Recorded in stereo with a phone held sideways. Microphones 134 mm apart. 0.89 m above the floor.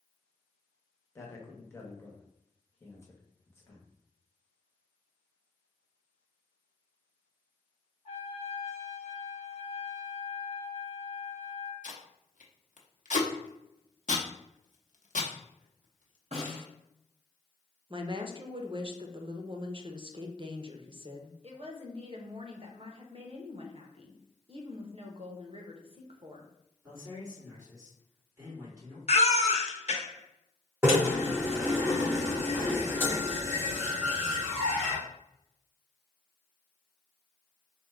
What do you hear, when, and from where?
1.1 s a man speaking: 20° left (ahead or behind), 1.2 m
8.1 s a trumpet: 45° left (ahead or behind), 1.0 m
11.8 s tape being pulled: 70° left (ahead or behind), 0.8 m
16.3 s a snare drum: 50° right (ahead or behind), 1.7 m
17.9 s a woman speaking: 40° right (ahead or behind), 0.6 m
21.4 s a woman speaking: 45° right (ahead or behind), 0.8 m
26.8 s a man speaking: 25° right (ahead or behind), 2 m
29.1 s a baby crying: 55° left (ahead or behind), 0.7 m
30.8 s a drill: 15° right (ahead or behind), 1.6 m